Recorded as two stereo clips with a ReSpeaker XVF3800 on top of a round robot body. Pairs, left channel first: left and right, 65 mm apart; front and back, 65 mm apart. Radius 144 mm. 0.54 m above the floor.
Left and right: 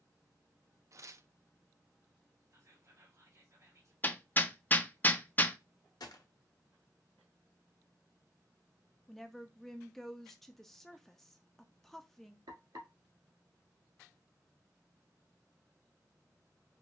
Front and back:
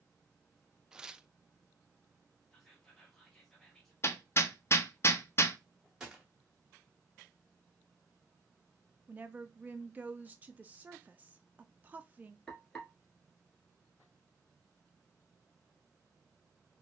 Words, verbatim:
Whenever Grim goes to the surface, a puffing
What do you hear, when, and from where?
0.9 s tearing paper: 100° right, 0.6 m
2.5 s whispering: 80° right, 1.5 m
4.0 s hammering: 35° left, 0.7 m
6.0 s a gunshot: 100° left, 0.9 m
9.1 s a woman speaking: 175° left, 0.6 m
12.5 s frying: 80° right, 1.6 m